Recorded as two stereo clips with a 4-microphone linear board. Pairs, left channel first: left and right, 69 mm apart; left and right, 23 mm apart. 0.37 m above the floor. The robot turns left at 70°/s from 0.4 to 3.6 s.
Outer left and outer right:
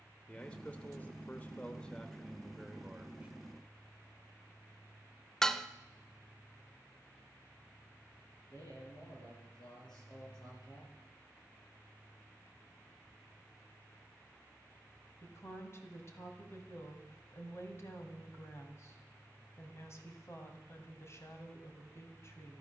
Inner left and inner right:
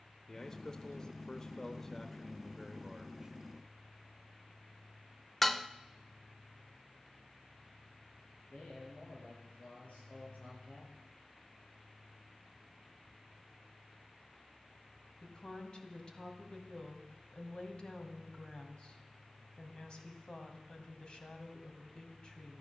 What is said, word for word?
The ice crystals that first fell this afternoon were very large. Really, any more, like glass or contact? He climbed to the top of the hill and lay down in the grass, and as he thought, under the shadow of a big tree,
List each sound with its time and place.
0.3 s a man speaking: 15° left (ahead or behind), 1.2 m; by 3.3 s 25° right (ahead or behind), 1.2 m
5.4 s dishes clattering: 5° left (ahead or behind), 0.6 m
8.4 s a man speaking: 80° left, 7.5 m
15.2 s a woman speaking: 40° left (ahead or behind), 2.5 m